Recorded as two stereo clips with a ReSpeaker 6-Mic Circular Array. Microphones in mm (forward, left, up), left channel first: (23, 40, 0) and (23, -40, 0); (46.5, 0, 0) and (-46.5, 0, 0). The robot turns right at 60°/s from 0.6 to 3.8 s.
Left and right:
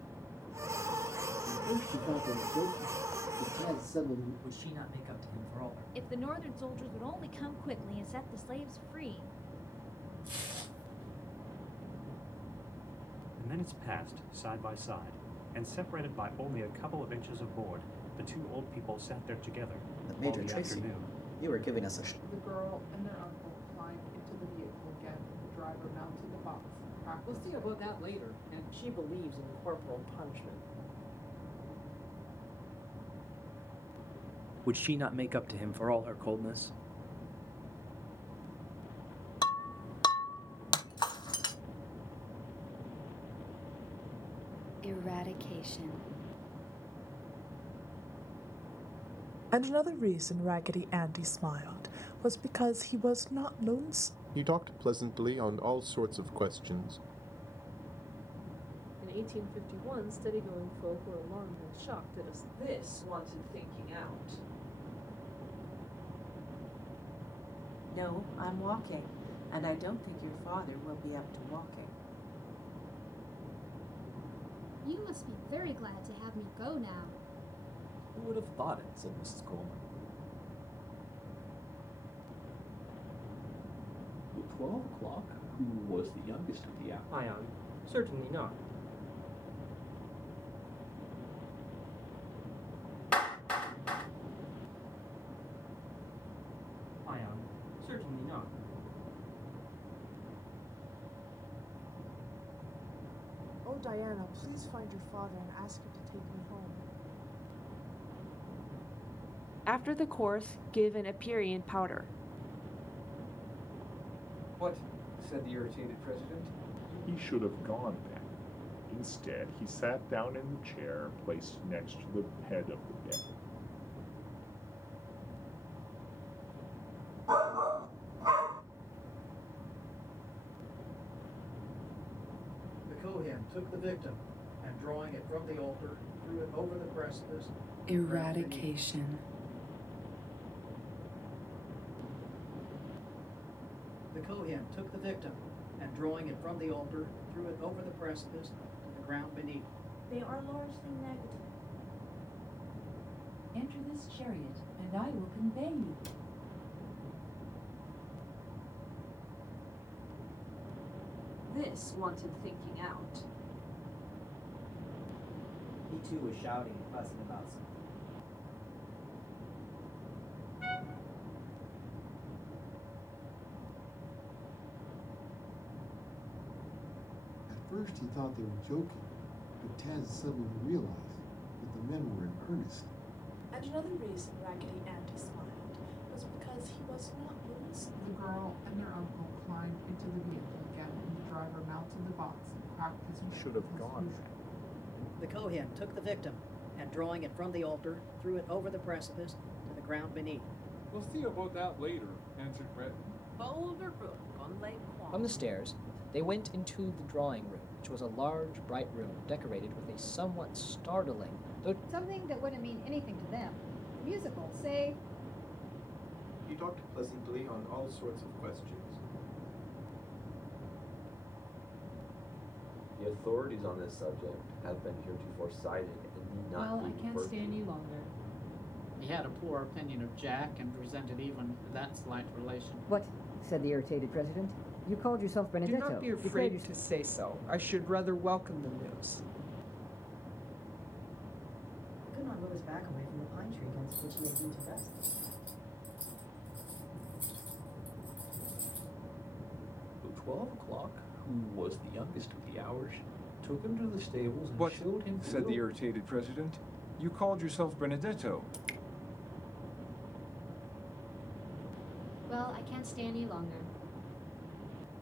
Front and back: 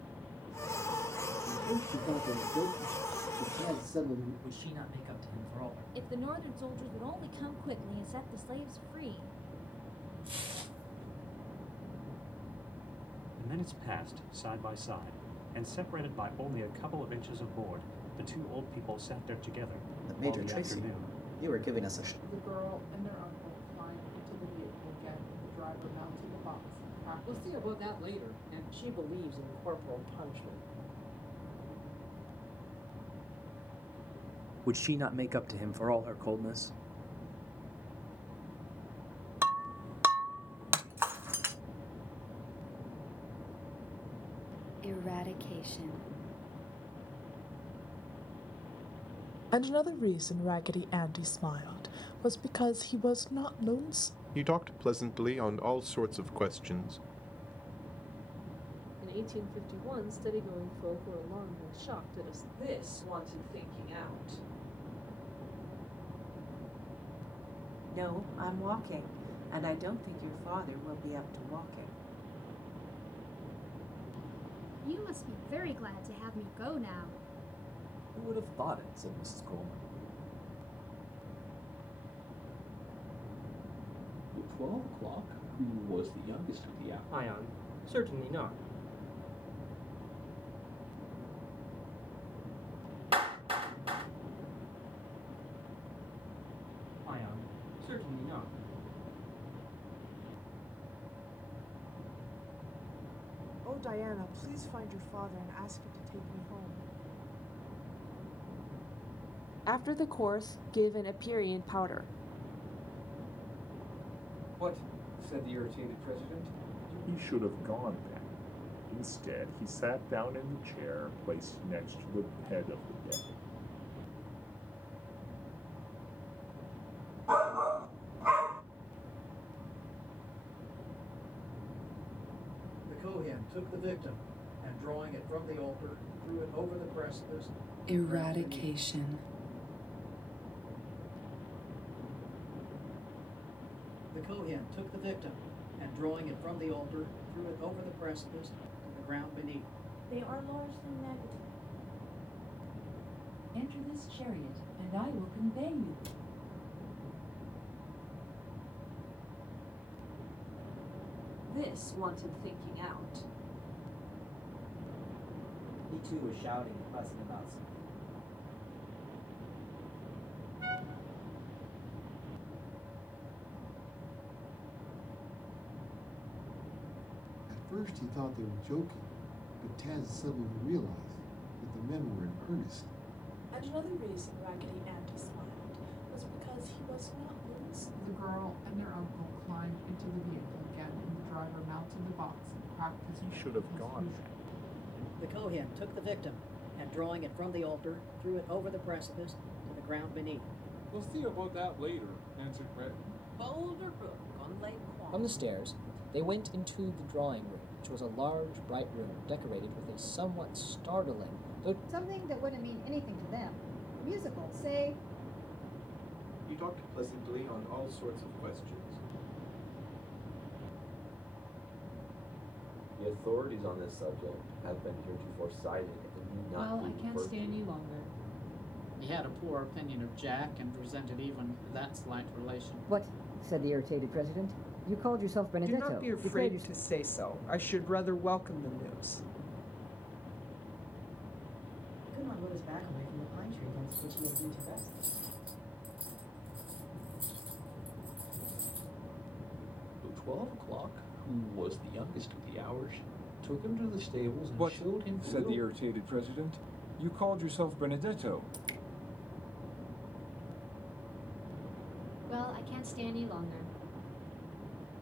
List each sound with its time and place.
1.5 s a man speaking: 5° left, 2 m; by 4.3 s 145° left, 2 m
4.4 s a man speaking: 140° right, 4 m
6.0 s a woman speaking: 165° left, 1.1 m
10.2 s tearing paper: 155° right, 6 m
13.4 s a man speaking: 150° right, 1.6 m
20.1 s a man speaking: 130° left, 1.5 m
22.2 s a woman speaking: 165° left, 3 m
27.3 s a man speaking: 145° left, 3.5 m
28.7 s a woman speaking: 155° left, 3 m
34.7 s a man speaking: 140° right, 0.5 m
39.4 s breaking glass: 115° left, 1.0 m
44.8 s a woman speaking: 40° left, 0.7 m
49.5 s a woman speaking: 40° right, 0.6 m
54.4 s a man speaking: 100° right, 0.5 m
59.0 s a woman speaking: 145° right, 1.3 m
62.5 s a woman speaking: 160° right, 5 m
67.9 s a woman speaking: 130° left, 1.9 m
74.8 s a woman speaking: 115° right, 1.4 m
78.2 s a man speaking: 140° right, 0.7 m
84.3 s a man speaking: 160° left, 1.9 m
87.1 s a man speaking: 140° right, 1.3 m
93.1 s a clap: 170° left, 4 m
97.0 s a man speaking: 145° right, 5.5 m
103.7 s a woman speaking: 125° right, 1.0 m
109.7 s a woman speaking: 20° left, 0.6 m
114.6 s a man speaking: 165° right, 6 m
117.1 s a man speaking: 155° left, 1.0 m
123.1 s a bell: 145° right, 7 m
127.3 s a shout: 120° right, 1.6 m
132.8 s a man speaking: 165° right, 6.5 m
137.9 s a woman speaking: 155° right, 1.5 m
144.1 s a man speaking: 165° right, 6 m
150.1 s a woman speaking: 170° left, 3.5 m
153.5 s a woman speaking: 150° right, 5.5 m
156.0 s a cupboard door: straight behind, 4 m
161.5 s a woman speaking: 145° right, 8 m
165.9 s a man speaking: 175° left, 3 m
170.6 s a trumpet: 165° right, 1.0 m
177.5 s a man speaking: 135° left, 4 m
183.5 s a woman speaking: straight behind, 5.5 m
188.0 s a woman speaking: 140° right, 5 m
193.2 s a man speaking: 120° left, 0.9 m
195.2 s a man speaking: 175° right, 1.8 m
200.9 s a man speaking: 155° left, 2.5 m
203.4 s a woman speaking: 160° right, 1.4 m
205.1 s a man speaking: 170° left, 0.9 m
211.9 s a woman speaking: 155° right, 1.1 m
216.5 s a man speaking: 160° right, 9 m
223.0 s a man speaking: 170° left, 3.5 m
226.6 s a woman speaking: 155° right, 1.5 m
229.0 s a man speaking: 160° right, 2.5 m
232.9 s a man speaking: 135° left, 0.5 m
235.7 s a woman speaking: 45° right, 0.8 m
242.1 s a man speaking: 155° right, 6 m
243.9 s keys jangling: 155° right, 5 m
250.0 s a man speaking: 150° right, 3 m
254.6 s a man speaking: 175° right, 1.1 m
258.5 s dripping: 170° right, 0.9 m
262.3 s a woman speaking: 175° right, 4 m